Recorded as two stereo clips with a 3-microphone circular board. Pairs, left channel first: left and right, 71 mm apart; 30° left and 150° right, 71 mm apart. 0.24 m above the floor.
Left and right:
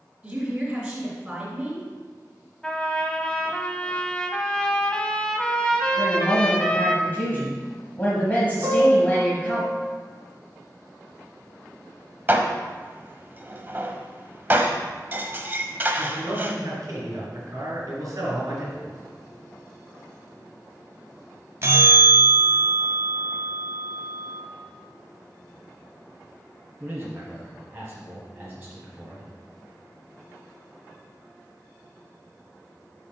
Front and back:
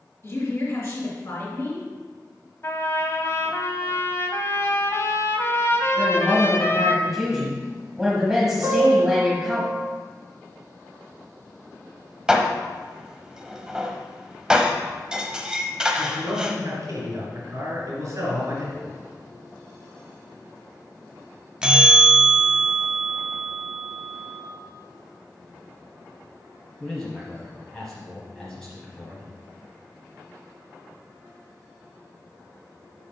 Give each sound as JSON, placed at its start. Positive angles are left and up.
{"t": 0.2, "sound": "a woman speaking", "azimuth_deg": -20, "distance_m": 2.5}
{"t": 2.6, "sound": "a trumpet", "azimuth_deg": 20, "distance_m": 0.7}
{"t": 6.0, "sound": "a woman speaking", "azimuth_deg": 135, "distance_m": 1.2}
{"t": 8.6, "sound": "a piano", "azimuth_deg": -115, "distance_m": 2.0}
{"t": 12.3, "sound": "dishes clattering", "azimuth_deg": -80, "distance_m": 0.6}
{"t": 16.0, "sound": "a man speaking", "azimuth_deg": -115, "distance_m": 3.0}
{"t": 21.6, "sound": "a bell", "azimuth_deg": -80, "distance_m": 0.7}
{"t": 26.8, "sound": "a man speaking", "azimuth_deg": -40, "distance_m": 1.2}